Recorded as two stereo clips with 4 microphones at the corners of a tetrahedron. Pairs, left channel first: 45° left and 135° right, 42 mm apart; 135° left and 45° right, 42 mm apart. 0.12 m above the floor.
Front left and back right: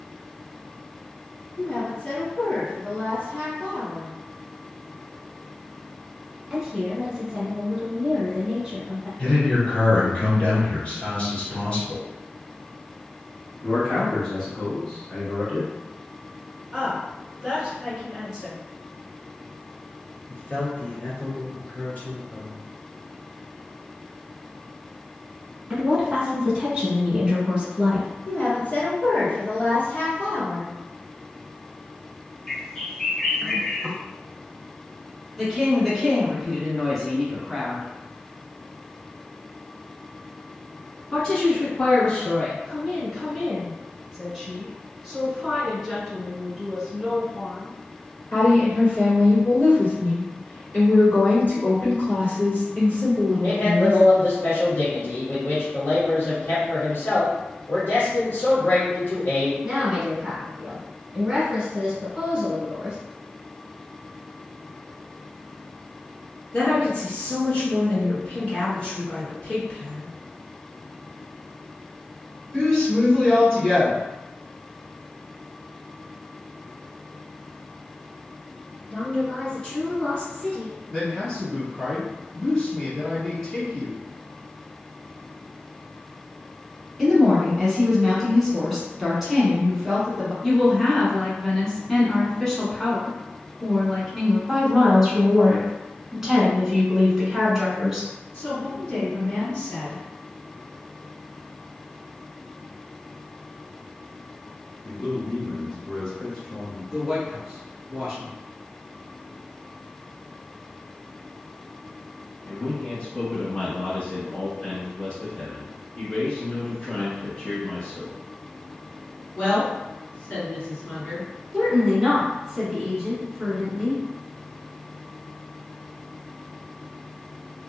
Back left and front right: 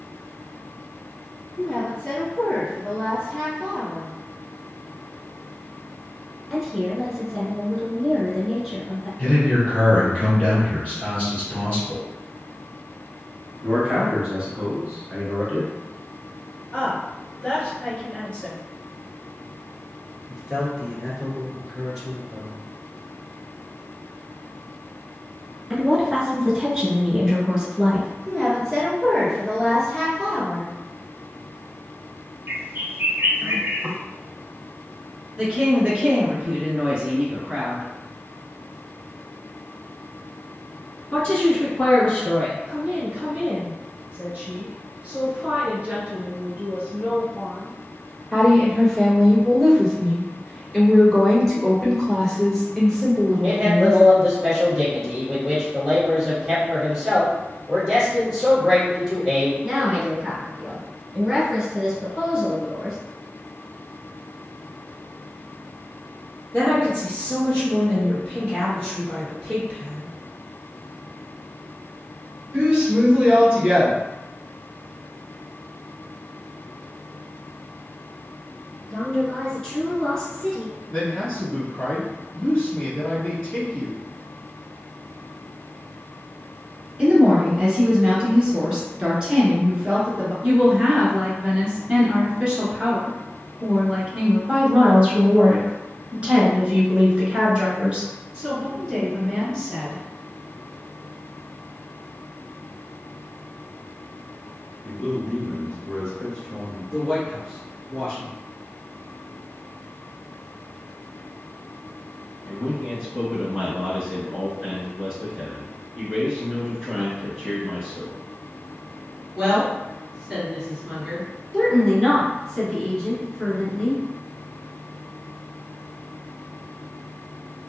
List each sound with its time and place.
1.6 s a woman speaking: 75° left, 1.9 m
6.5 s a woman speaking: 120° right, 1.0 m
9.2 s a man speaking: 95° left, 1.8 m
13.6 s a man speaking: straight ahead, 1.1 m
16.7 s a woman speaking: 165° left, 1.3 m
20.3 s a man speaking: 40° left, 1.6 m
25.7 s a woman speaking: 100° right, 1.1 m
28.3 s a woman speaking: 55° left, 1.4 m
32.5 s a bird: 35° right, 0.5 m
35.4 s a woman speaking: 40° right, 1.1 m
41.1 s a woman speaking: 90° left, 1.2 m
42.7 s a woman speaking: 55° right, 1.6 m
48.3 s a woman speaking: 50° left, 1.5 m
53.4 s a man speaking: 45° left, 1.7 m
59.6 s a woman speaking: 95° right, 1.1 m
66.5 s a woman speaking: 85° left, 1.8 m
72.5 s a woman speaking: 15° right, 1.5 m
78.9 s a woman speaking: 80° left, 1.5 m
80.9 s a man speaking: 95° left, 1.3 m
87.0 s a woman speaking: 40° right, 1.1 m
90.4 s a woman speaking: 20° right, 1.2 m
94.5 s a woman speaking: 65° right, 1.1 m
98.3 s a woman speaking: 85° left, 1.7 m
104.8 s a man speaking: 100° left, 1.7 m
106.9 s a man speaking: 160° left, 1.2 m
112.5 s a man speaking: 40° left, 1.1 m
119.3 s a woman speaking: 25° left, 1.8 m
121.5 s a woman speaking: straight behind, 1.1 m